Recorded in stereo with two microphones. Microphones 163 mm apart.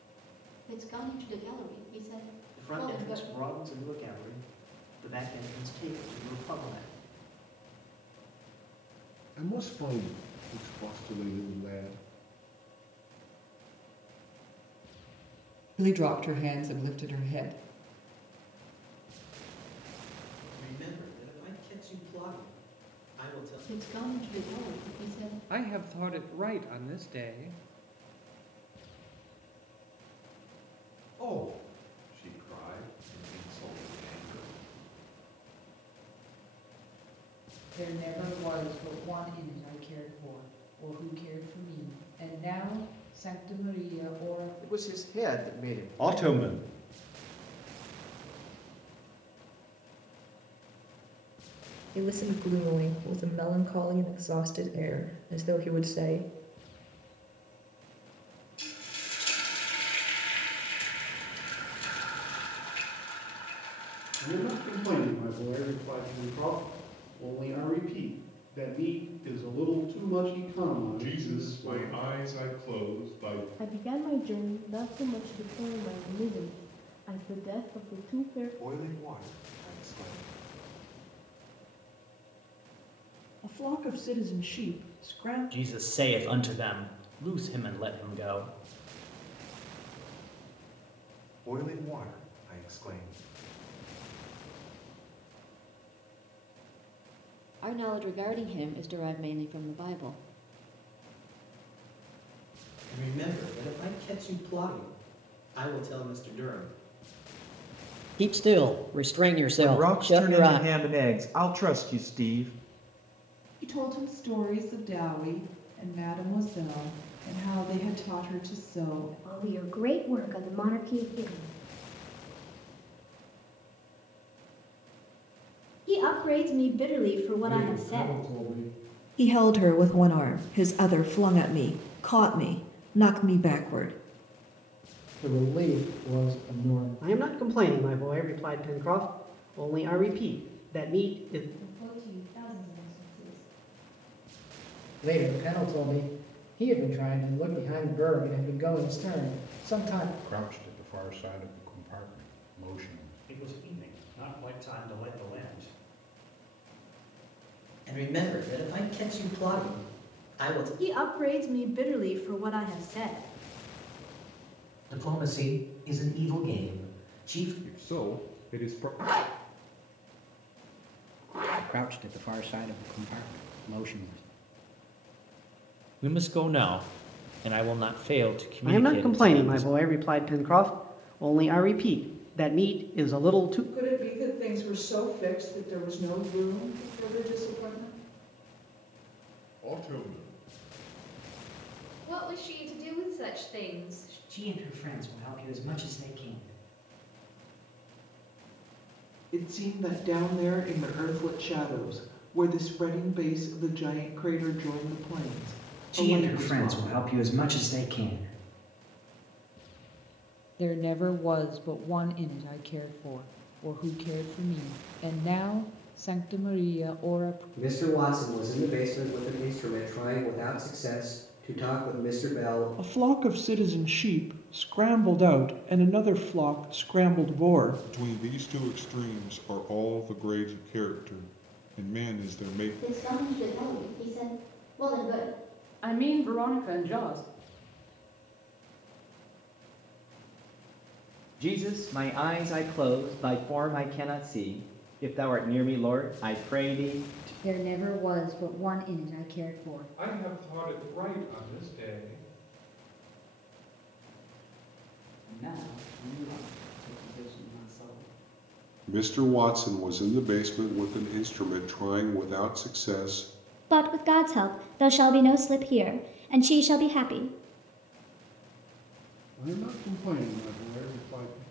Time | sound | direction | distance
0.7 | a woman speaking | 70° left (ahead or behind) | 3 m
2.6 | a man speaking | 30° left (ahead or behind) | 2.5 m
9.4 | a man speaking | 75° left (ahead or behind) | 1.2 m
15.8 | a woman speaking | 45° right (ahead or behind) | 1.0 m
20.5 | a man speaking | 85° left | 5.5 m
23.7 | a woman speaking | 65° left (ahead or behind) | 2.5 m
25.5 | a man speaking | 70° right (ahead or behind) | 0.6 m
31.2 | a man speaking | 70° left (ahead or behind) | 3 m
37.8 | a woman speaking | 60° left (ahead or behind) | 2.5 m
44.6 | a man speaking | 20° left (ahead or behind) | 1.0 m
46.0 | a man speaking | centre (ahead or behind) | 1.2 m
52.0 | a woman speaking | 55° right (ahead or behind) | 0.8 m
58.6 | frying | 35° left (ahead or behind) | 1.3 m
64.2 | a man speaking | 70° left (ahead or behind) | 5.5 m
71.0 | a man speaking | 85° left | 3.5 m
73.6 | a woman speaking | 10° left (ahead or behind) | 0.9 m
78.6 | a man speaking | 40° left (ahead or behind) | 2.5 m
83.4 | a woman speaking | 55° left (ahead or behind) | 1.3 m
85.5 | a man speaking | 35° right (ahead or behind) | 1.0 m
91.5 | a man speaking | 10° left (ahead or behind) | 2 m
97.6 | a woman speaking | 40° right (ahead or behind) | 0.7 m
102.9 | a man speaking | 85° left | 5 m
108.2 | a man speaking | 40° right (ahead or behind) | 0.5 m
109.6 | a man speaking | 20° right (ahead or behind) | 0.5 m
113.6 | a woman speaking | 65° left (ahead or behind) | 2.5 m
119.2 | a woman speaking | 15° left (ahead or behind) | 1.3 m
125.9 | a woman speaking | 35° left (ahead or behind) | 1.7 m
127.4 | a man speaking | 45° left (ahead or behind) | 1.8 m
129.2 | a woman speaking | 45° left (ahead or behind) | 0.6 m
135.2 | a man speaking | 30° left (ahead or behind) | 1.6 m
137.0 | a man speaking | 5° right (ahead or behind) | 0.9 m
141.5 | a woman speaking | 60° left (ahead or behind) | 2.5 m
145.0 | a man speaking | 75° left (ahead or behind) | 1.9 m
150.2 | a man speaking | 65° right (ahead or behind) | 0.9 m
153.3 | a man speaking | 70° left (ahead or behind) | 4 m
157.9 | a man speaking | 70° left (ahead or behind) | 3.5 m
160.8 | a woman speaking | centre (ahead or behind) | 1.8 m
164.9 | a man speaking | 20° left (ahead or behind) | 2.5 m
167.6 | a man speaking | 60° left (ahead or behind) | 0.6 m
169.0 | a zipper | 10° right (ahead or behind) | 1.2 m
171.6 | a man speaking | 55° right (ahead or behind) | 0.6 m
176.0 | a man speaking | 40° right (ahead or behind) | 0.5 m
178.7 | a man speaking | 5° left (ahead or behind) | 0.7 m
183.7 | a woman speaking | 80° left | 5.5 m
189.6 | a man speaking | 75° left (ahead or behind) | 1.4 m
192.1 | a woman speaking | 75° left (ahead or behind) | 3 m
194.3 | a man speaking | 70° left (ahead or behind) | 5.5 m
199.3 | a woman speaking | 30° left (ahead or behind) | 2.5 m
205.9 | a man speaking | 85° left | 2.5 m
210.6 | a woman speaking | 40° left (ahead or behind) | 0.5 m
217.6 | a man speaking | 55° left (ahead or behind) | 1.6 m
222.8 | a woman speaking | 45° right (ahead or behind) | 0.6 m
227.9 | a man speaking | 45° left (ahead or behind) | 0.6 m
232.8 | a woman speaking | 75° left (ahead or behind) | 2.5 m
235.8 | a woman speaking | 15° left (ahead or behind) | 1.6 m
241.4 | a man speaking | 5° right (ahead or behind) | 0.7 m
247.4 | a woman speaking | 70° left (ahead or behind) | 1.3 m
250.0 | a man speaking | 85° left | 5.5 m
255.3 | a man speaking | 75° left (ahead or behind) | 5 m
258.9 | a man speaking | 40° right (ahead or behind) | 0.8 m
263.7 | a woman speaking | 45° right (ahead or behind) | 0.6 m
269.4 | a man speaking | 75° left (ahead or behind) | 1.3 m